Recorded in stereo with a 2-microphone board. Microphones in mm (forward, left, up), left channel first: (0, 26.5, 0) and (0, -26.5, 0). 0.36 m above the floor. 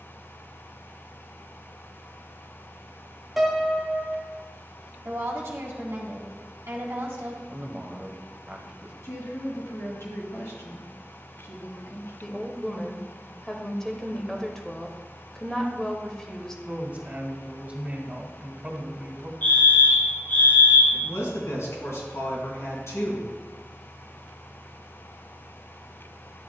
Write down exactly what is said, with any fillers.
Though all the chairs were mended, Annabelle still... On the morrow, after this... She had heard the prayer to be questioned. She listened. The old woman, having taken the other twelve, could not well refuse... Though the saddlers may not improbably look... It was the best horse Paul ever had, too.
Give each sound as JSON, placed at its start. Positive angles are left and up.
{"t": 3.4, "sound": "a piano", "side_deg": -5, "distance_m": 1.0}
{"t": 5.0, "sound": "a woman speaking", "side_deg": -50, "distance_m": 1.4}
{"t": 7.5, "sound": "a man speaking", "side_deg": -25, "distance_m": 1.3}
{"t": 9.0, "sound": "a woman speaking", "side_deg": 70, "distance_m": 2.5}
{"t": 12.2, "sound": "a woman speaking", "side_deg": 10, "distance_m": 1.2}
{"t": 16.6, "sound": "a woman speaking", "side_deg": -35, "distance_m": 2.0}
{"t": 19.4, "sound": "a fire alarm", "side_deg": 35, "distance_m": 4.0}
{"t": 20.9, "sound": "a man speaking", "side_deg": 75, "distance_m": 3.0}